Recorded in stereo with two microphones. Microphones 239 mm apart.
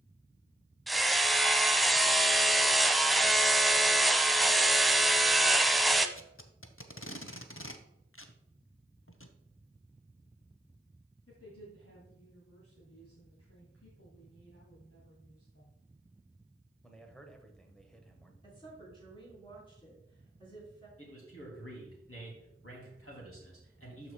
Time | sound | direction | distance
0.9 | hammering | centre (ahead or behind) | 0.6 m
6.2 | tape being pulled | 60° left (ahead or behind) | 0.7 m
11.3 | a woman speaking | 70° left (ahead or behind) | 2.5 m
16.8 | a man speaking | centre (ahead or behind) | 1.4 m
18.4 | a woman speaking | 20° left (ahead or behind) | 5 m
21.0 | a man speaking | 65° left (ahead or behind) | 3.5 m